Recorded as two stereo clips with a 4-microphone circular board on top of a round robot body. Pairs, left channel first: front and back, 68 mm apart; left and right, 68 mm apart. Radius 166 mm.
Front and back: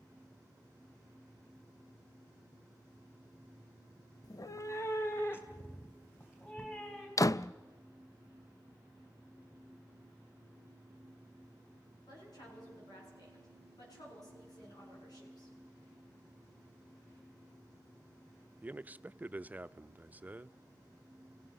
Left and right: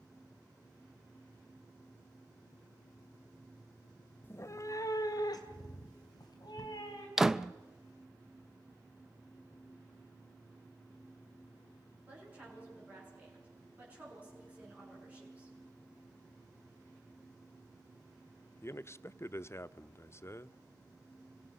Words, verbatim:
Legend travels with a brass band, but trouble sneaks in on rubber shoes. The unexpected has happened, I said.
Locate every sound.
4.2 s a cat meowing: 25° left, 0.5 m; by 7.1 s 65° left, 3.5 m
7.2 s a door slam: 5° right, 0.6 m
12.1 s a woman speaking: 20° right, 8 m
18.6 s a man speaking: 125° left, 0.6 m